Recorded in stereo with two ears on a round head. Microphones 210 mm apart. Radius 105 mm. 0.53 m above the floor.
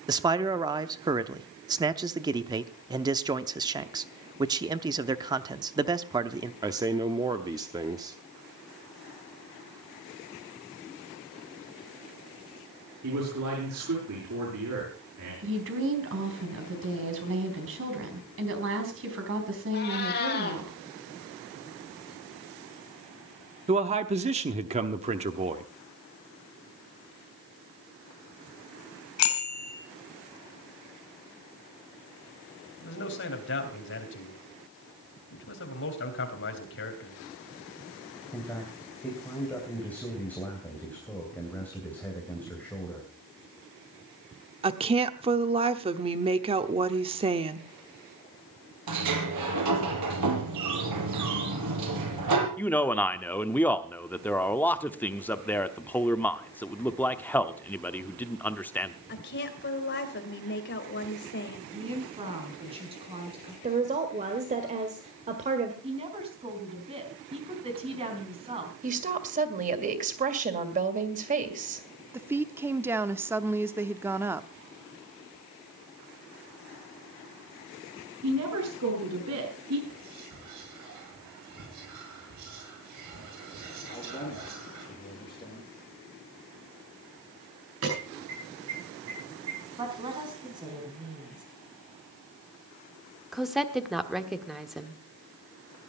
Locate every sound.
0.1 s a man speaking: 15° right (ahead or behind), 0.7 m
6.6 s a man speaking: 15° right (ahead or behind), 0.8 m
13.0 s a man speaking: 70° right (ahead or behind), 6.5 m
15.4 s a woman speaking: 55° right (ahead or behind), 4 m
19.7 s a cat meowing: 45° left (ahead or behind), 1.6 m
23.7 s a man speaking: 25° right (ahead or behind), 1.0 m
29.2 s a bicycle bell: 75° left (ahead or behind), 3.5 m
32.8 s a man speaking: 55° left (ahead or behind), 3 m
38.3 s a man speaking: 5° left (ahead or behind), 3 m
44.6 s a woman speaking: 25° right (ahead or behind), 1.0 m
48.9 s a sliding door: 85° right, 4 m
52.6 s a man speaking: 10° left (ahead or behind), 0.8 m
59.1 s a woman speaking: 45° left (ahead or behind), 2.5 m
61.7 s a woman speaking: 25° right (ahead or behind), 5.5 m
63.6 s a woman speaking: 30° right (ahead or behind), 1.6 m
65.8 s a woman speaking: 25° right (ahead or behind), 4 m
68.8 s a woman speaking: 35° right (ahead or behind), 2 m
72.1 s a woman speaking: 10° right (ahead or behind), 0.7 m
78.2 s a woman speaking: 70° right (ahead or behind), 7.5 m
79.9 s whispering: 80° right, 8.5 m
83.9 s a man speaking: 20° left (ahead or behind), 8 m
87.8 s an alarm: 65° right (ahead or behind), 8.5 m
89.8 s a woman speaking: 20° right (ahead or behind), 4.5 m
93.3 s a woman speaking: centre (ahead or behind), 1.2 m